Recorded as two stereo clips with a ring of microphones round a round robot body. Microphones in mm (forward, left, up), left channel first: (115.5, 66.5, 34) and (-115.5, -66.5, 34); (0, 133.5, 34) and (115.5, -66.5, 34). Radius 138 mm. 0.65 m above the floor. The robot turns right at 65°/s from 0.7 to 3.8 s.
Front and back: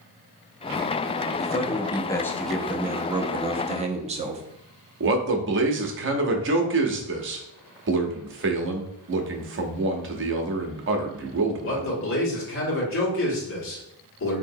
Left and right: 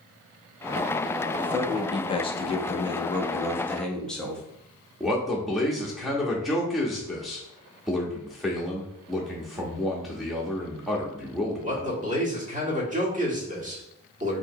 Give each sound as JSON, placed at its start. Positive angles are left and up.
{"t": 1.4, "sound": "a man speaking", "azimuth_deg": 45, "distance_m": 0.5}
{"t": 5.0, "sound": "a man speaking", "azimuth_deg": -150, "distance_m": 0.7}
{"t": 11.6, "sound": "a man speaking", "azimuth_deg": -5, "distance_m": 1.5}